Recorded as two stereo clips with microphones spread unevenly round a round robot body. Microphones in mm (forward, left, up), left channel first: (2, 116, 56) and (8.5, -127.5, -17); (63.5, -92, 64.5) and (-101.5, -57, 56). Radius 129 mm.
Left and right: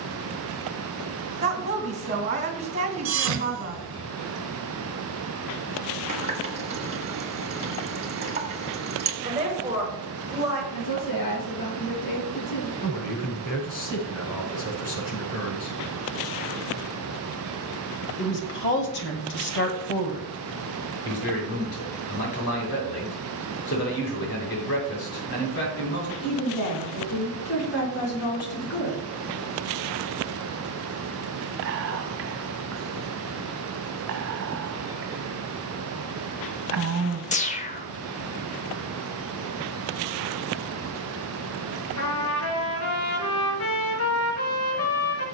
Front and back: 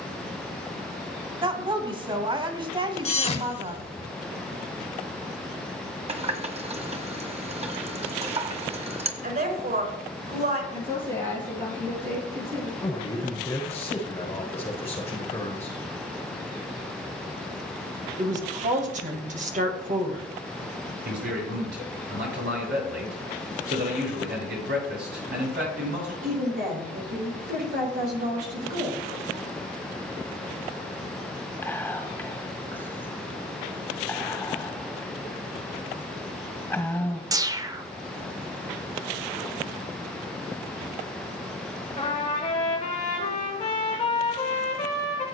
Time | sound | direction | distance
1.4 | a woman speaking | 140° right | 2.5 m
3.0 | a thud | 65° right | 1.4 m
6.1 | a running tap | 145° right | 1.6 m
9.2 | a woman speaking | 170° right | 5 m
10.7 | a woman speaking | 105° left | 5 m
12.8 | a man speaking | 65° left | 5.5 m
18.2 | a woman speaking | 140° left | 2.0 m
21.1 | a man speaking | 130° left | 7 m
26.2 | a woman speaking | 125° left | 4.5 m
31.6 | whispering | 90° right | 1.6 m
37.3 | a whoosh | 150° left | 0.9 m
42.0 | a trumpet | 55° left | 5 m